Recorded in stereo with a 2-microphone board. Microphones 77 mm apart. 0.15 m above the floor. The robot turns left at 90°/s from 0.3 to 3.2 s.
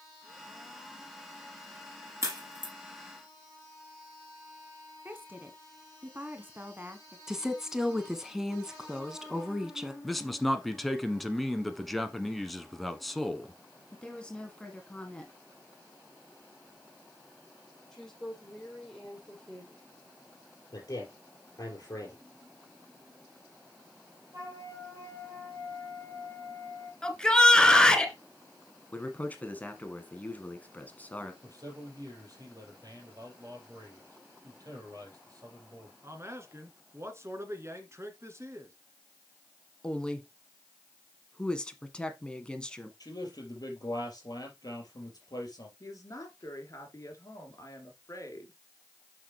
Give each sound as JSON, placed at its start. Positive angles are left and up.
{"t": 2.2, "sound": "a crack", "side_deg": -40, "distance_m": 4.5}
{"t": 5.0, "sound": "a woman speaking", "side_deg": -25, "distance_m": 1.1}
{"t": 7.3, "sound": "a woman speaking", "side_deg": -5, "distance_m": 1.1}
{"t": 10.0, "sound": "a man speaking", "side_deg": 0, "distance_m": 1.2}
{"t": 13.9, "sound": "a woman speaking", "side_deg": 10, "distance_m": 1.4}
{"t": 17.9, "sound": "a woman speaking", "side_deg": 5, "distance_m": 5.5}
{"t": 20.7, "sound": "a man speaking", "side_deg": 45, "distance_m": 4.0}
{"t": 24.3, "sound": "a flute", "side_deg": -45, "distance_m": 3.5}
{"t": 27.0, "sound": "a shout", "side_deg": 10, "distance_m": 1.7}
{"t": 28.9, "sound": "a man speaking", "side_deg": 20, "distance_m": 1.1}
{"t": 31.4, "sound": "a man speaking", "side_deg": -50, "distance_m": 5.0}
{"t": 36.0, "sound": "a man speaking", "side_deg": -35, "distance_m": 1.8}
{"t": 39.8, "sound": "a woman speaking", "side_deg": 10, "distance_m": 1.1}
{"t": 43.0, "sound": "a man speaking", "side_deg": 50, "distance_m": 4.0}
{"t": 45.8, "sound": "a woman speaking", "side_deg": 45, "distance_m": 2.5}